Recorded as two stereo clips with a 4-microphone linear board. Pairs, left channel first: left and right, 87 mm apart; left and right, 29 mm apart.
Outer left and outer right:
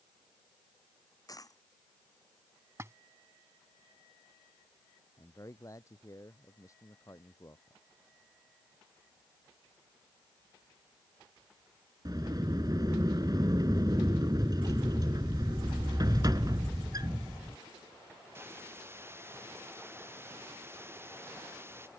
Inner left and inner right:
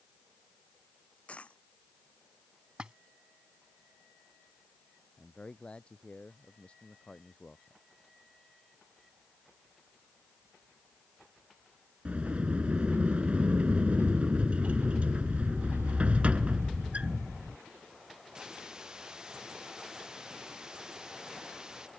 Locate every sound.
1.3 s a dropped coin: 45° left (ahead or behind)
2.8 s a splash: 35° right (ahead or behind)
5.2 s a man speaking: 40° left (ahead or behind)
12.1 s a sliding door: 45° right (ahead or behind)
18.4 s a hiss: 25° right (ahead or behind)